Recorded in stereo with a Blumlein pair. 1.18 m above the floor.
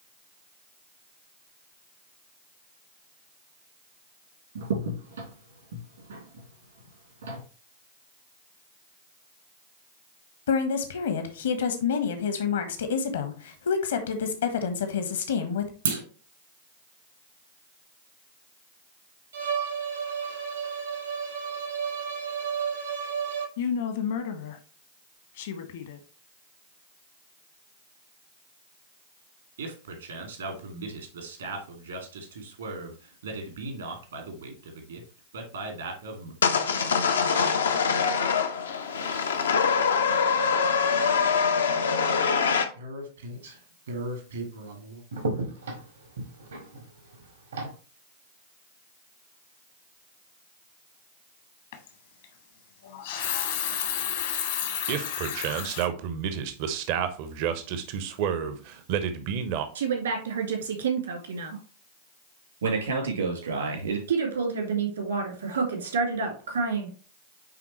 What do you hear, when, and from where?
4.5 s a crack: 70° right, 2.5 m
10.5 s a woman speaking: 60° left, 1.2 m
15.8 s a clunk: 65° right, 2 m
19.3 s a violin: 70° right, 1.7 m
23.6 s a woman speaking: 55° left, 1.2 m
29.6 s a man speaking: 70° right, 2 m
36.4 s sawing: 70° left, 0.7 m
42.8 s a man speaking: 70° right, 2 m
45.1 s a crack: 70° right, 1.7 m
51.7 s a running tap: 55° left, 1.2 m
54.9 s a man speaking: 45° right, 0.9 m
59.8 s a woman speaking: 65° right, 2 m
62.6 s a man speaking: 70° right, 2.5 m
64.1 s a woman speaking: 70° right, 2.5 m